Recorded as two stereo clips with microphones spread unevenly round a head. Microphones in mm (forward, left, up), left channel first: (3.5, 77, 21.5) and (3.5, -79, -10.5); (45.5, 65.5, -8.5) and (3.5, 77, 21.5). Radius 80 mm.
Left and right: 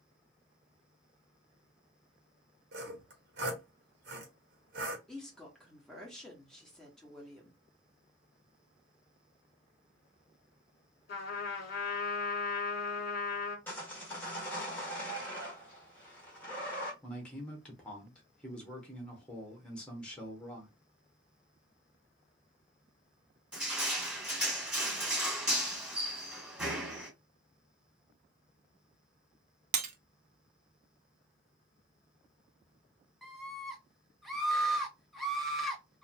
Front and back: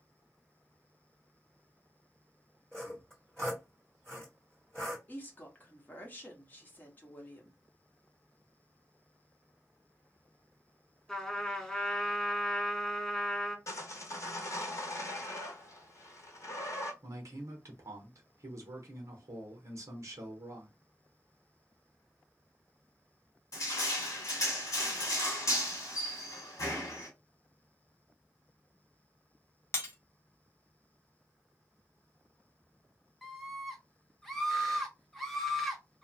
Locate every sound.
2.7 s sawing: 80° right, 1.2 m
5.1 s a woman speaking: straight ahead, 1.1 m
11.1 s a trumpet: 80° left, 1.1 m
13.7 s sawing: 15° left, 1.1 m
17.0 s a man speaking: 165° right, 0.8 m
23.5 s crushing: 5° right, 1.6 m
29.7 s breaking glass: 85° right, 0.6 m
33.2 s a scream: 15° right, 0.8 m